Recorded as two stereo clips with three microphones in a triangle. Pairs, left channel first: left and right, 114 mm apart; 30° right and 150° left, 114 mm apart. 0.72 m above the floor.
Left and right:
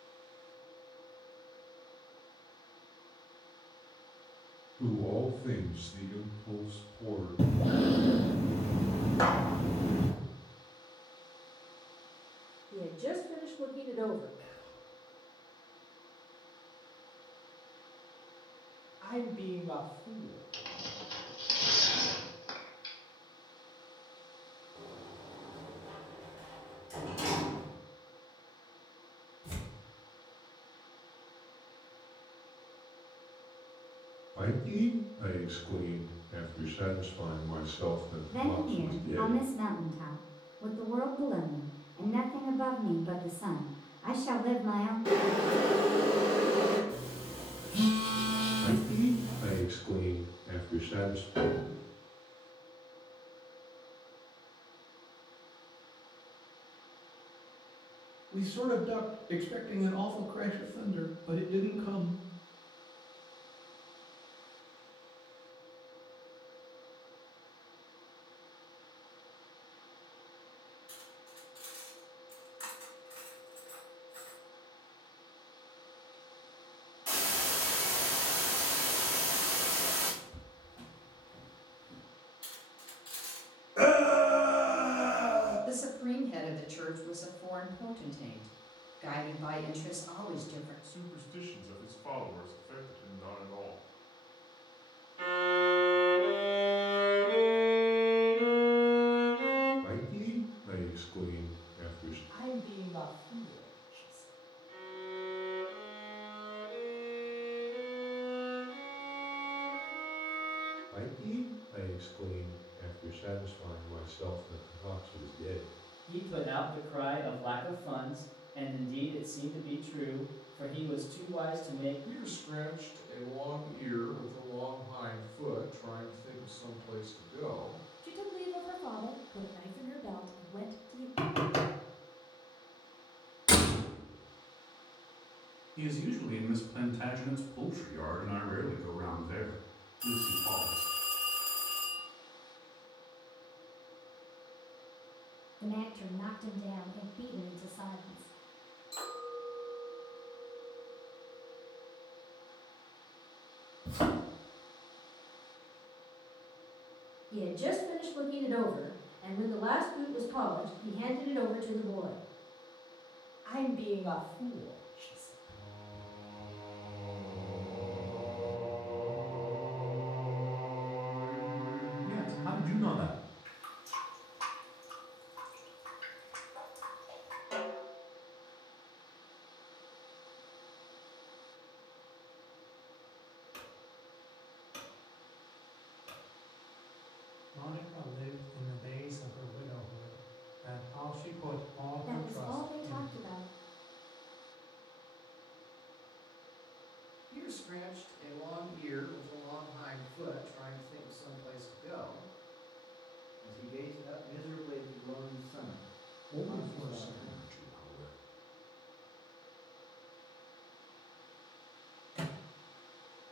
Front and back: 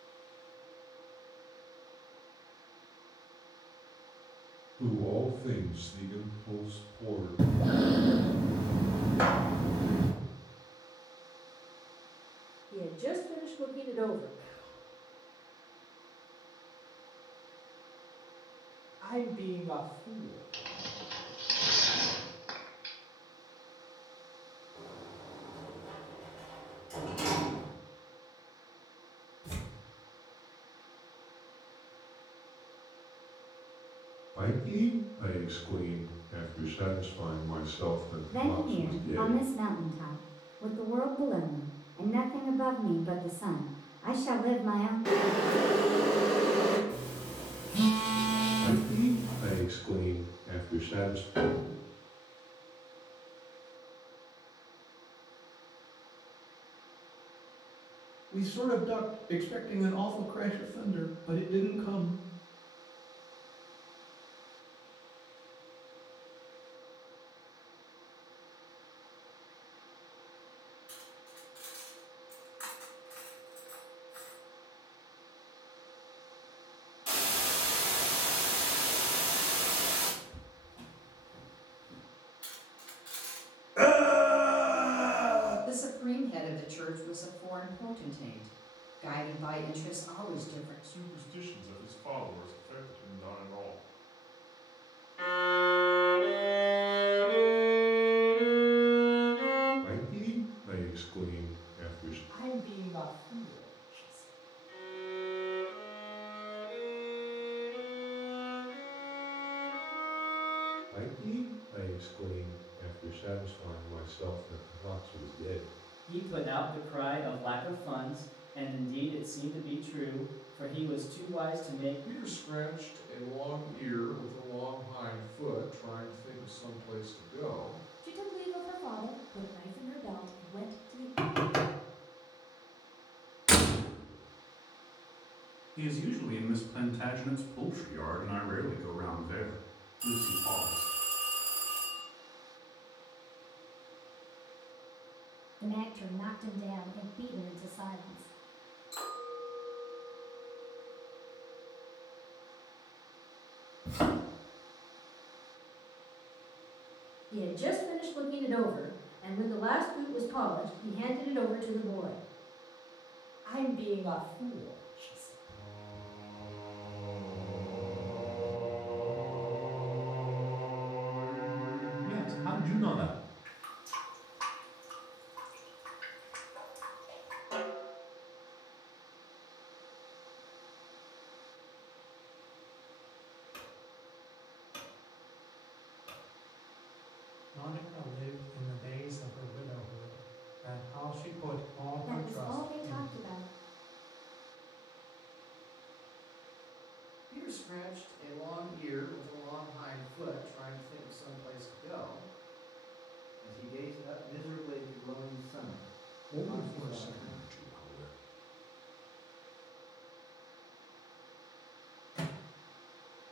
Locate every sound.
4.8 s a man speaking: 160° left, 0.9 m
7.4 s breathing: 100° left, 0.5 m
9.2 s a gunshot: 90° left, 0.8 m
12.7 s a woman speaking: 100° right, 1.1 m
14.4 s whispering: 155° left, 1.1 m
19.0 s a man speaking: 160° left, 0.7 m
20.5 s tearing paper: 85° left, 0.7 m
24.8 s a sliding door: 110° right, 1.3 m
29.4 s tearing paper: 90° right, 1.4 m
34.4 s a man speaking: 60° right, 1.5 m
38.3 s a woman speaking: 90° right, 1.2 m
45.0 s boiling: 115° right, 0.9 m
46.9 s a phone buzzing: 100° right, 0.9 m
48.6 s a man speaking: 155° right, 1.0 m
51.4 s a piano: 140° right, 0.8 m
58.3 s a man speaking: 80° right, 1.3 m
70.9 s cutlery clinking: 110° right, 1.5 m
77.1 s a hiss: 50° right, 1.3 m
80.2 s footsteps: 125° right, 1.2 m; by 82.0 s 155° left, 1.1 m
82.4 s cutlery clinking: 50° left, 0.6 m
83.8 s a shout: 95° right, 1.6 m
85.7 s a woman speaking: straight ahead, 0.7 m
90.8 s a man speaking: 155° left, 0.8 m
95.2 s a violin: 115° right, 1.5 m
99.8 s a man speaking: 45° left, 0.5 m
102.3 s a man speaking: 65° right, 1.1 m
104.7 s a violin: 115° right, 1.5 m
110.9 s a man speaking: straight behind, 0.9 m
116.1 s a man speaking: 55° right, 1.8 m
122.0 s a man speaking: 55° right, 0.9 m
128.0 s a woman speaking: 25° left, 0.5 m
131.2 s knocking: 60° left, 0.6 m
133.5 s a door slam: 55° left, 0.5 m
135.8 s a man speaking: 140° right, 1.4 m
140.0 s a phone ringing: 170° right, 1.0 m
145.6 s a woman speaking: 105° left, 0.7 m
148.9 s a clink: 120° right, 1.4 m
153.8 s a thud: 130° right, 1.2 m
157.3 s a woman speaking: 60° right, 1.6 m
163.4 s a man speaking: 170° left, 0.9 m
165.5 s singing: 90° right, 1.2 m
172.1 s a man speaking: 135° right, 0.5 m
173.4 s a running tap: 110° right, 1.4 m
177.5 s a snare drum: 175° left, 1.1 m
183.5 s a clunk: 70° right, 1.0 m
187.5 s a man speaking: 115° right, 1.6 m
192.1 s a woman speaking: 50° right, 1.3 m
197.3 s a man speaking: 140° right, 1.1 m
203.4 s a man speaking: 60° right, 0.8 m
206.3 s a man speaking: 110° right, 0.6 m
212.2 s a microwave: 80° right, 0.6 m